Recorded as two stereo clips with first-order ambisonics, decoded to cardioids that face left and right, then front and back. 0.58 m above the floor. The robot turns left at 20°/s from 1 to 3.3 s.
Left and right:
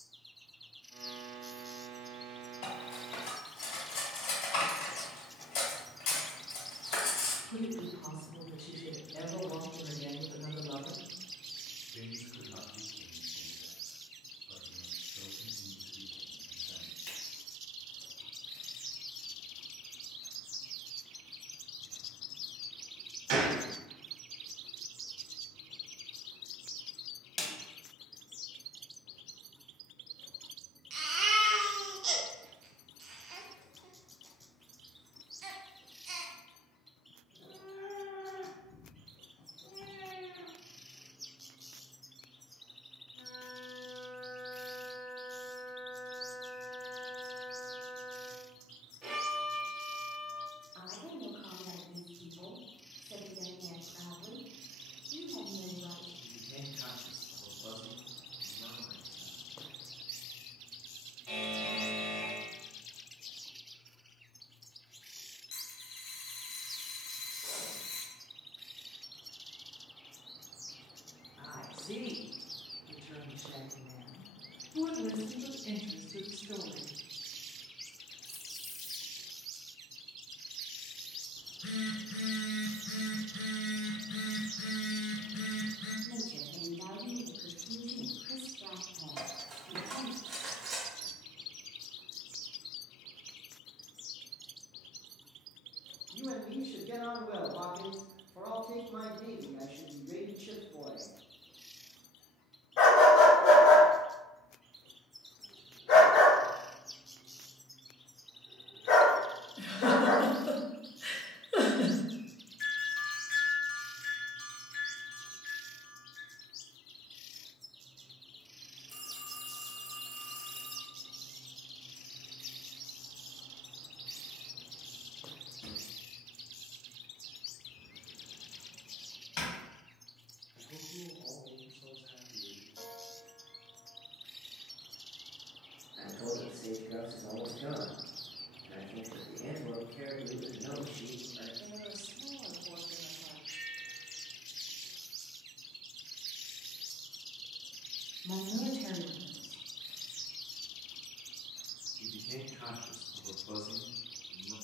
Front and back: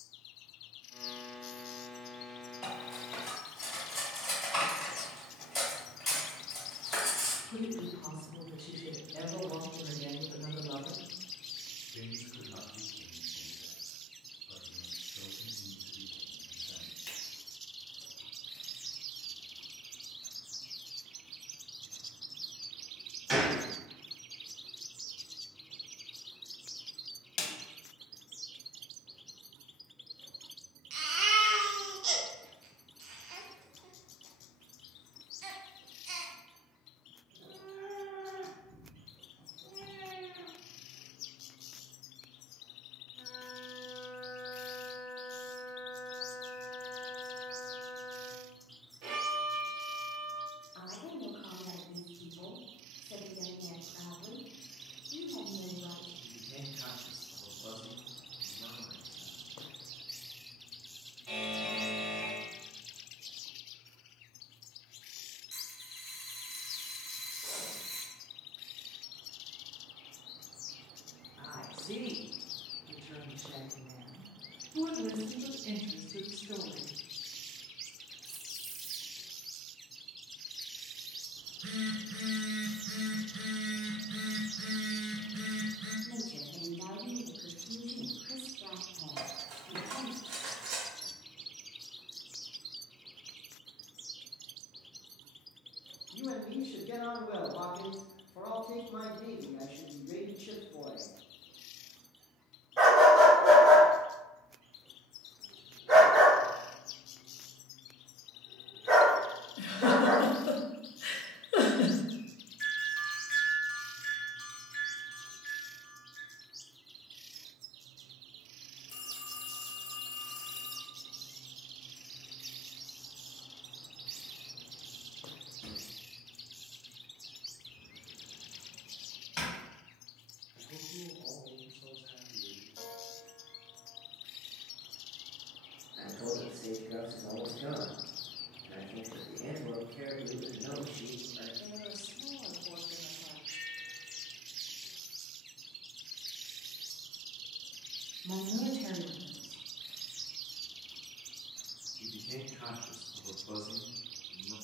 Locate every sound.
2.6 s cutlery clinking: 95° left, 1.7 m; by 7.4 s 85° left, 1.7 m
7.5 s a woman speaking: 50° left, 1.8 m
11.9 s a man speaking: 50° right, 1.5 m
17.1 s a finger snap: 45° left, 1.5 m
23.3 s a gunshot: 110° right, 0.6 m
27.4 s a snare drum: 15° left, 0.5 m
30.9 s a baby crying: 145° right, 0.6 m
37.2 s a cat meowing: 100° left, 1.4 m
43.1 s a flute: 80° left, 1.7 m
49.0 s a violin: 165° right, 1.1 m
50.8 s a woman speaking: 5° left, 0.8 m
56.2 s a man speaking: 130° left, 0.7 m
61.3 s a buzzer: 130° left, 1.9 m
65.5 s a dropped coin: 95° left, 0.9 m
67.4 s breathing: 115° left, 1.8 m
71.4 s a woman speaking: 140° left, 1.7 m
78.2 s keys jangling: straight behind, 0.7 m
81.4 s a phone buzzing: 145° left, 1.1 m
86.0 s a woman speaking: 65° right, 0.7 m
89.2 s cutlery clinking: 150° right, 0.9 m
91.0 s a squeak: 90° right, 0.7 m
96.1 s a man speaking: 10° right, 0.7 m
102.8 s a dog barking: 110° left, 1.4 m
109.6 s a giggle: 5° left, 0.6 m
112.6 s a doorbell: 80° left, 1.0 m
118.9 s a phone ringing: 10° right, 0.8 m
125.6 s a drawer: 70° left, 1.2 m
130.6 s a man speaking: 20° right, 1.1 m
132.8 s a piano: 75° left, 1.4 m
136.0 s a man speaking: 135° right, 0.8 m
141.6 s a woman speaking: 40° right, 0.9 m
143.5 s a bell: 35° right, 1.1 m
148.2 s a woman speaking: straight behind, 0.7 m
152.0 s a man speaking: 80° left, 1.1 m